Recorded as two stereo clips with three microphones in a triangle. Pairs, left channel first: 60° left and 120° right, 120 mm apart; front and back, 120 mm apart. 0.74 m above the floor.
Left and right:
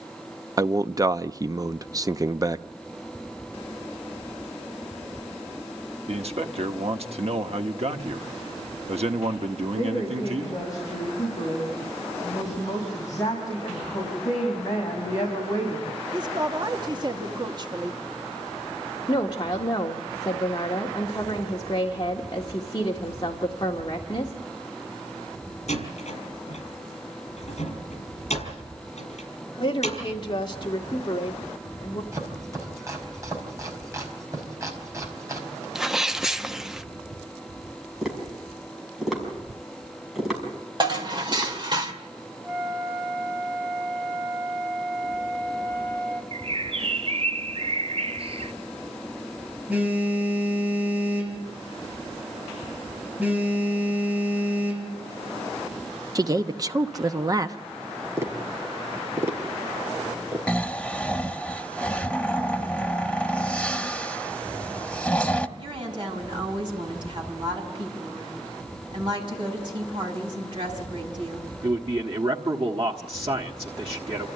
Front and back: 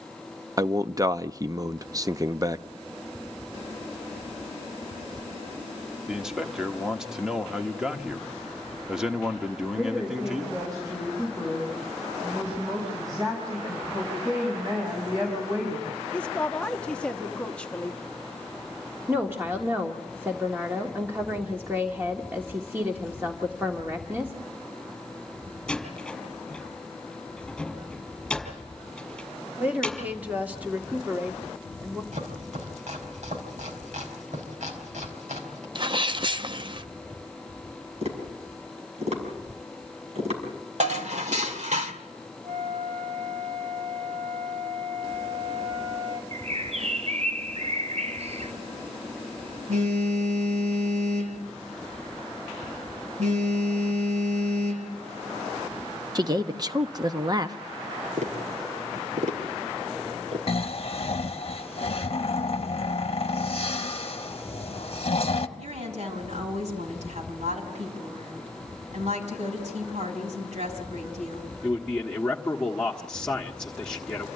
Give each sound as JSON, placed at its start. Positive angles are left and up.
{"t": 0.6, "sound": "a man speaking", "azimuth_deg": -150, "distance_m": 0.5}
{"t": 6.1, "sound": "a man speaking", "azimuth_deg": -95, "distance_m": 1.3}
{"t": 9.7, "sound": "a woman speaking", "azimuth_deg": 120, "distance_m": 5.5}
{"t": 16.1, "sound": "a woman speaking", "azimuth_deg": -75, "distance_m": 1.2}
{"t": 19.1, "sound": "a woman speaking", "azimuth_deg": 110, "distance_m": 1.7}
{"t": 25.7, "sound": "a door slam", "azimuth_deg": 85, "distance_m": 6.0}
{"t": 29.6, "sound": "a woman speaking", "azimuth_deg": 105, "distance_m": 2.0}
{"t": 32.1, "sound": "chopping", "azimuth_deg": 175, "distance_m": 5.0}
{"t": 35.8, "sound": "a sneeze", "azimuth_deg": 155, "distance_m": 0.7}
{"t": 38.0, "sound": "tapping", "azimuth_deg": 155, "distance_m": 5.5}
{"t": 40.8, "sound": "dishes clattering", "azimuth_deg": -170, "distance_m": 1.9}
{"t": 42.4, "sound": "a flute", "azimuth_deg": 170, "distance_m": 3.0}
{"t": 46.3, "sound": "a bird", "azimuth_deg": -155, "distance_m": 0.6}
{"t": 49.7, "sound": "a phone buzzing", "azimuth_deg": 165, "distance_m": 6.0}
{"t": 56.1, "sound": "a woman speaking", "azimuth_deg": -155, "distance_m": 0.9}
{"t": 58.2, "sound": "tapping", "azimuth_deg": 175, "distance_m": 5.0}
{"t": 60.5, "sound": "snoring", "azimuth_deg": -20, "distance_m": 1.1}
{"t": 65.6, "sound": "a woman speaking", "azimuth_deg": -170, "distance_m": 6.0}
{"t": 71.6, "sound": "a man speaking", "azimuth_deg": -80, "distance_m": 1.6}